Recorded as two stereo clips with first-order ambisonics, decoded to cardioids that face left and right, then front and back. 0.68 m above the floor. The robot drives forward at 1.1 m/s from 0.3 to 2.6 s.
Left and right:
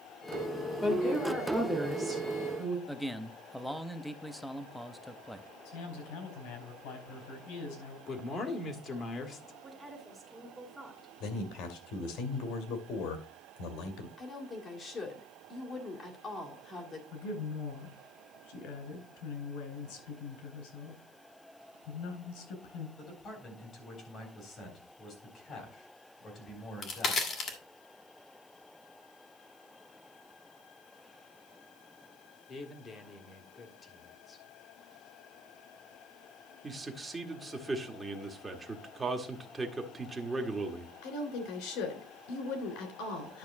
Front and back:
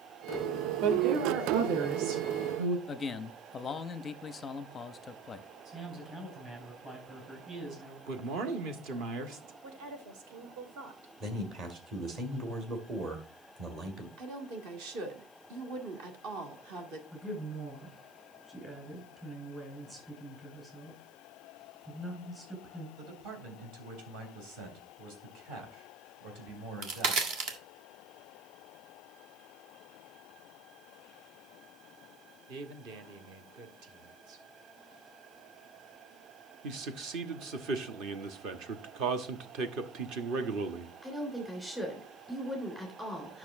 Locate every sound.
0.8 s a woman speaking: 170° left, 1.9 m; by 2.8 s 175° left, 3.5 m
2.9 s a man speaking: 5° right, 0.5 m
5.7 s a man speaking: 115° left, 4 m
8.1 s a man speaking: 150° left, 1.4 m
9.6 s a woman speaking: 170° right, 2.5 m
11.2 s a man speaking: 125° left, 2 m
14.2 s a woman speaking: 160° left, 1.8 m
17.1 s a woman speaking: 100° left, 4 m
23.0 s a man speaking: 155° left, 3.5 m
26.5 s a crack: 150° left, 1.7 m
32.5 s a man speaking: 160° left, 1.6 m
36.6 s a man speaking: 160° right, 1.1 m
41.0 s a woman speaking: 100° left, 3 m